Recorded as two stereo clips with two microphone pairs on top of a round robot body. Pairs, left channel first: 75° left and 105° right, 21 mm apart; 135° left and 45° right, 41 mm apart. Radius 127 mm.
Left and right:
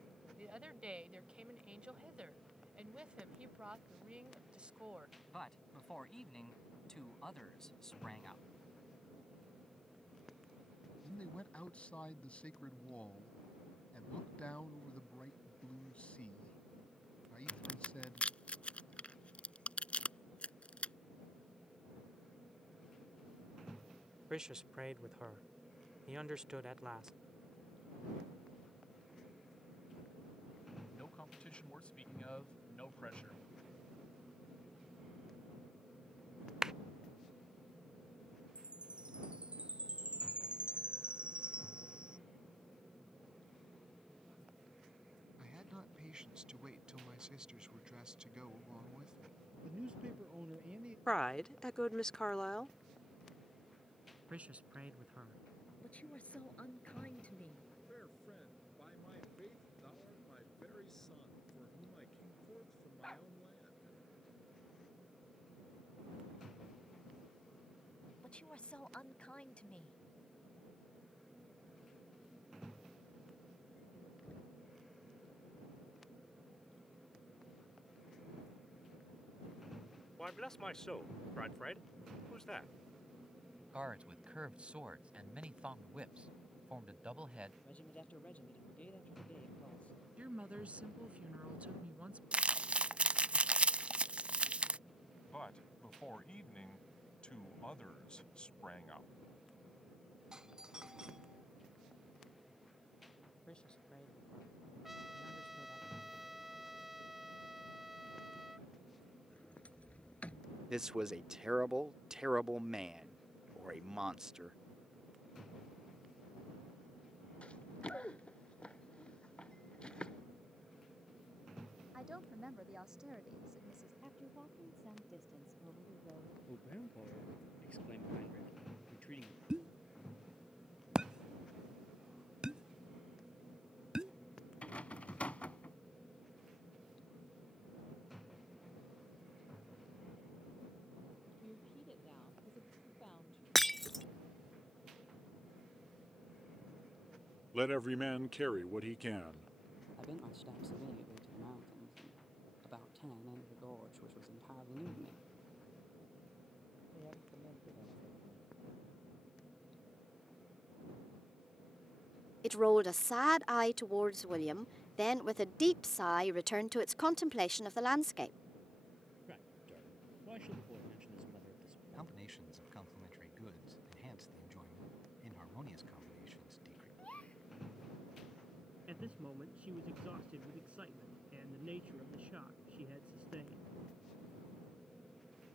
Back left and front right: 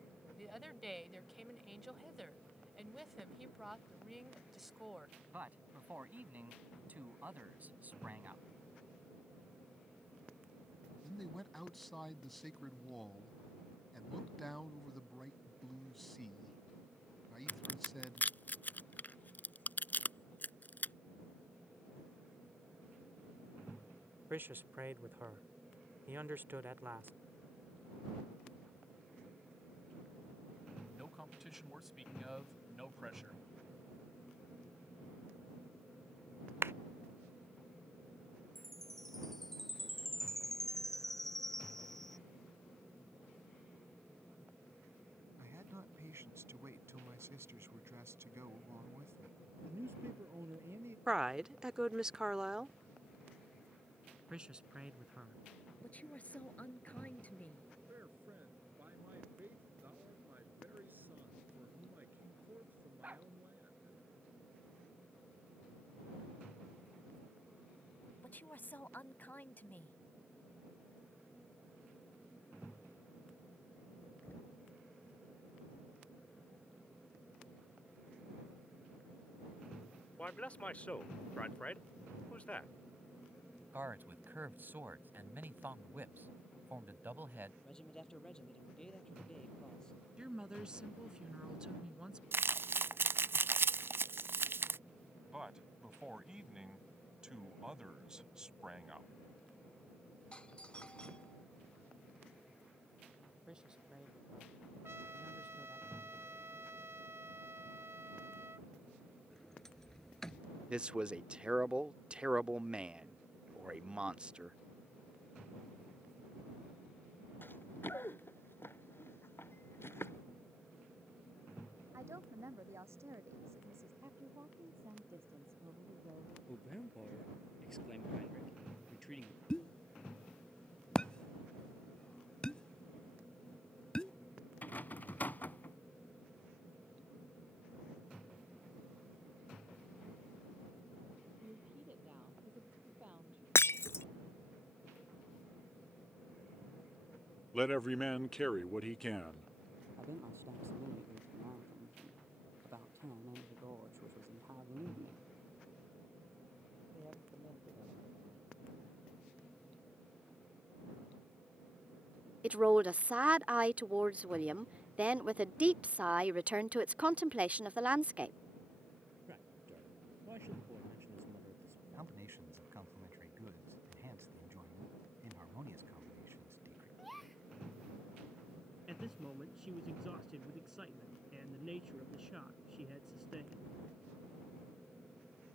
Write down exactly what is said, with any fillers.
The other day there came an angel hither, and with him he brought the ring of discord. But before evening, two others sprang up. Then they went outside the sacred wall and looked down over the bright blue sea. Aethra said, Briseis prayed with her. He understood at last. No competition worth speaking of, no pressure. I had not patience to wait till my sisters were dressed to go along with me. The newspaper owner and the... Pride, echoed Miss Carlyle. Briseis prayed with her. But you are so unkind to me. Fair friend, by my faith thou art my very son, for whom I came forth from my own land. But you are so unkind to me. Why, bless my soul, cried Fred. Who's that? Guards with curved swords and many-thonged whips formed a double head. Regiment after regiment and brigade after brigade crossed. Your mother's simple funeral took me once. But before evening, two others sprang up. Briseis prayed with her. He understood that. This was a terrible, terrible man. Or a monster. I don't remember the austerities, said Missus After walking some distance over the road. Oh, vampire! Exclaimed Heinrich, retreating. Let every man carry what he can. I bent my steps immediately to the mountain. About ten entered the gorge, which was entirely new to me. They haven't commenced with anything. It rolled a sad eye towards William, then with a deep sigh returned to its contemplation of the landscape. Right, darling. Why should the boy mention his mother at this point? Combinations of complementary goods enhance the enjoyment. Inharmonious combinations decrease. At this moment, she was exhausted with excitement and the nature of the shock she had sustained.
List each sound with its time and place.
0.4 s a woman speaking: 135° right
5.3 s a man speaking: 5° left
11.0 s a man speaking: 55° left
17.5 s a crack: 95° left
24.3 s a man speaking: 65° right
30.9 s a man speaking: 45° left
36.6 s a clap: 50° right
38.5 s a chime: 145° right
45.4 s a man speaking: 60° right
49.6 s a man speaking: 70° right
51.1 s a woman speaking: 40° left
54.3 s a man speaking: 115° right
55.8 s a woman speaking: 80° left
57.9 s a man speaking: straight ahead
63.0 s a dog barking: 10° left
68.2 s a woman speaking: 100° left
74.2 s knocking: 95° left
80.2 s a man speaking: 130° left
83.7 s a man speaking: 85° right
87.6 s a man speaking: 65° left
90.2 s a woman speaking: 115° right
92.3 s crumpling: 80° right
95.3 s a man speaking: 30° left
100.3 s a doorbell: 165° right
103.5 s a man speaking: 25° left
104.8 s a trumpet: 30° right
109.3 s a sliding door: 60° left
110.7 s a man speaking: 115° right
117.4 s running footsteps: 100° left; by 120.2 s 120° left
121.9 s a woman speaking: 45° right
124.0 s a woman speaking: 20° right
126.5 s a man speaking: 55° left
129.5 s a pop: 160° right
134.6 s a rattle: 90° left
141.4 s a woman speaking: 10° left
143.6 s breaking glass: 155° left
147.5 s a man speaking: 175° left
150.0 s a man speaking: 30° right
156.9 s a man speaking: 35° left
162.4 s a woman speaking: 10° left
169.3 s a man speaking: 60° right
171.9 s a man speaking: 30° right
177.0 s a gasp: 45° left
178.9 s a man speaking: 125° right